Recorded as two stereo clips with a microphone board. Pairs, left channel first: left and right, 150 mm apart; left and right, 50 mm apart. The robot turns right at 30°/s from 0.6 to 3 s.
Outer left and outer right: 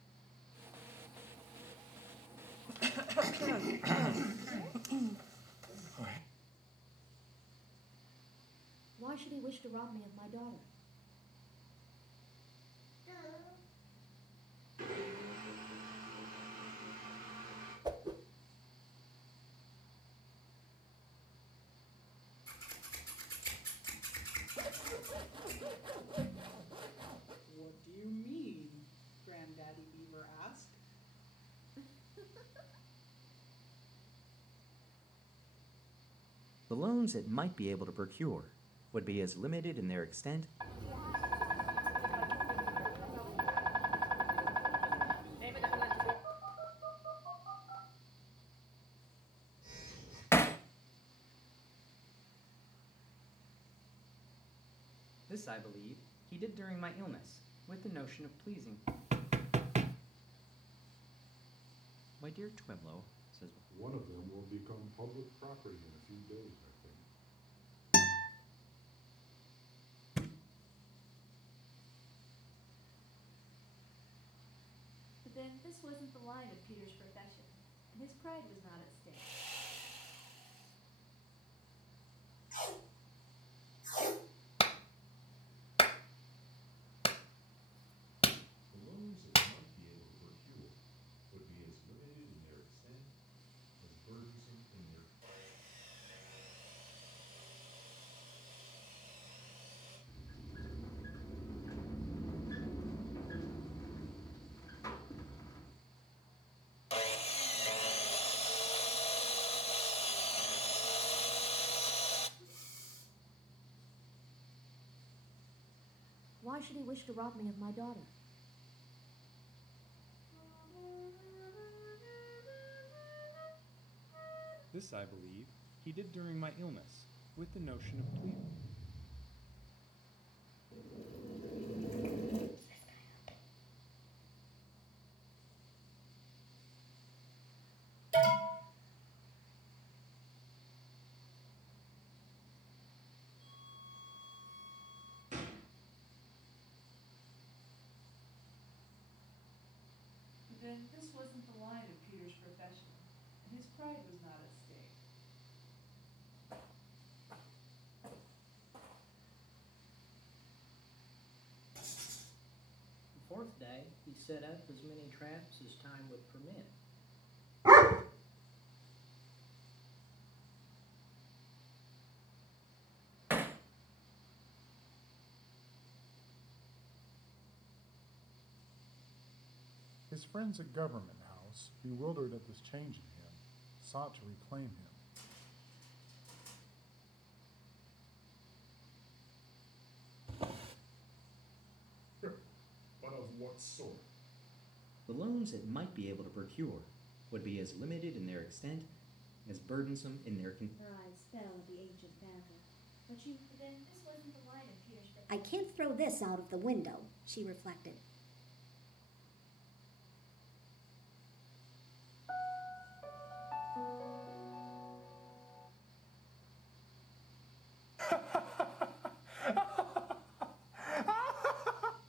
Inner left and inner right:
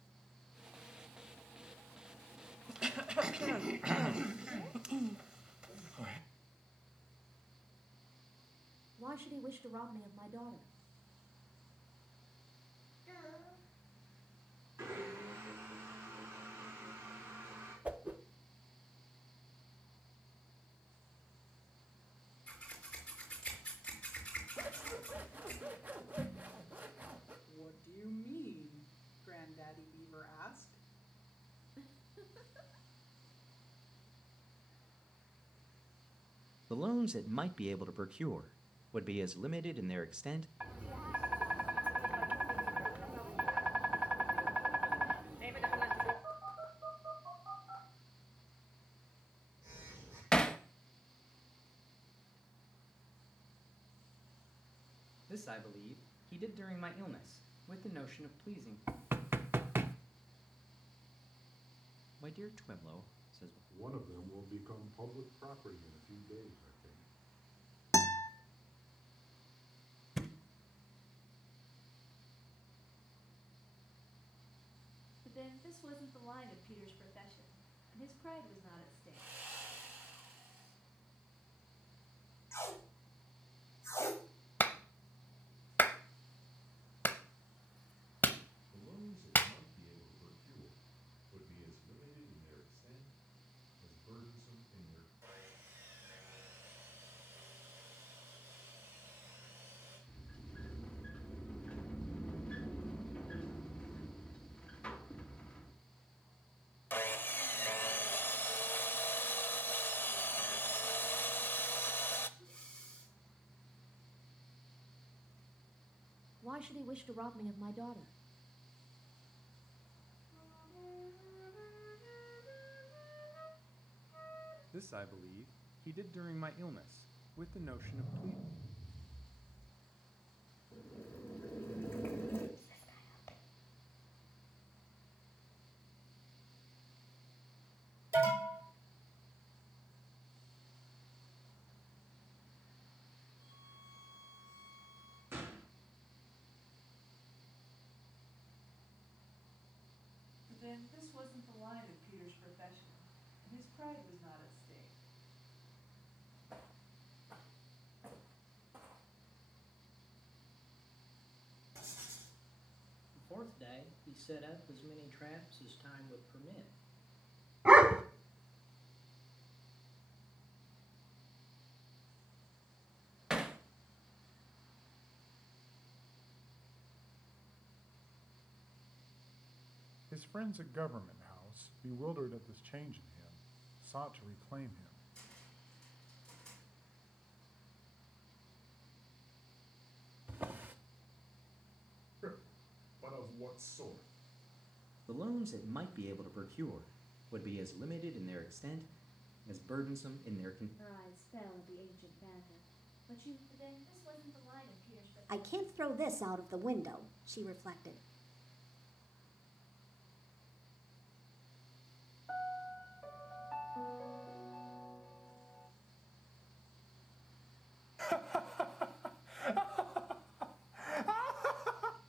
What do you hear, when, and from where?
2.7 s throat clearing: 15° right (ahead or behind), 0.6 m; by 6.2 s 20° right (ahead or behind), 0.6 m
9.0 s a woman speaking: 50° right (ahead or behind), 1.5 m
13.1 s a child speaking: 25° left (ahead or behind), 3 m
14.8 s a blender: 65° right (ahead or behind), 5.5 m
17.9 s a whoosh: 30° right (ahead or behind), 0.7 m
22.5 s scissors: 20° left (ahead or behind), 4.5 m
24.6 s scissors: 35° right (ahead or behind), 1.0 m
27.5 s a woman speaking: 55° left (ahead or behind), 2.0 m
31.8 s a giggle: 25° right (ahead or behind), 1.4 m
36.7 s a man speaking: 15° right (ahead or behind), 0.5 m
40.6 s tapping: 30° right (ahead or behind), 0.9 m
46.2 s a phone buzzing: 75° right (ahead or behind), 6 m
50.3 s hammering: 15° left (ahead or behind), 0.7 m
55.3 s a man speaking: 5° left (ahead or behind), 1.4 m
58.9 s knocking: 50° right (ahead or behind), 0.5 m
62.2 s a man speaking: 5° right (ahead or behind), 0.7 m
63.7 s a man speaking: 75° right (ahead or behind), 2.5 m
67.9 s a guitar: 75° left (ahead or behind), 0.7 m
70.2 s a thud: centre (ahead or behind), 0.8 m
75.2 s a woman speaking: 15° left (ahead or behind), 2.5 m
79.1 s sawing: 45° right (ahead or behind), 4.5 m
82.5 s tape being pulled: 60° left (ahead or behind), 1.6 m
84.6 s a clap: 40° left (ahead or behind), 0.8 m
88.7 s a man speaking: 80° right, 3.5 m
95.2 s sawing: 75° right (ahead or behind), 5.5 m
100.1 s a sliding door: 20° left (ahead or behind), 1.3 m
106.9 s sawing: 45° left (ahead or behind), 0.5 m
112.4 s breathing: 20° left (ahead or behind), 2.5 m
116.4 s a woman speaking: 20° right (ahead or behind), 1.2 m
120.3 s a flute: 20° left (ahead or behind), 3 m
124.7 s a man speaking: 55° right (ahead or behind), 0.6 m
127.3 s a whoosh: 65° left (ahead or behind), 3 m
130.7 s boiling: 45° left (ahead or behind), 3 m
132.6 s whispering: 65° left (ahead or behind), 3 m
138.1 s an alarm: 70° right (ahead or behind), 6 m
143.4 s a violin: 70° right (ahead or behind), 3 m
145.3 s a gunshot: 55° right (ahead or behind), 1.8 m
150.5 s a woman speaking: 65° right (ahead or behind), 5.5 m
156.5 s footsteps: 15° right (ahead or behind), 2.5 m; by 159.1 s 45° right (ahead or behind), 3.5 m
161.8 s writing: 75° right (ahead or behind), 6 m
163.2 s a man speaking: 10° left (ahead or behind), 2 m
167.7 s a dog barking: 25° right (ahead or behind), 0.9 m
173.3 s hammering: 15° right (ahead or behind), 0.8 m
180.1 s a man speaking: 35° right (ahead or behind), 0.6 m
185.2 s a cupboard door: 15° left (ahead or behind), 4.5 m
190.3 s a drawer: 40° right (ahead or behind), 0.7 m
192.2 s a man speaking: 70° right (ahead or behind), 3.5 m
195.1 s a man speaking: 60° right (ahead or behind), 0.9 m
200.8 s a woman speaking: 55° left (ahead or behind), 1.2 m
203.5 s a woman speaking: 55° right (ahead or behind), 5.5 m
205.3 s a woman speaking: 70° right (ahead or behind), 0.9 m
212.3 s a piano: 10° left (ahead or behind), 1.2 m
218.0 s laughter: 5° left (ahead or behind), 0.6 m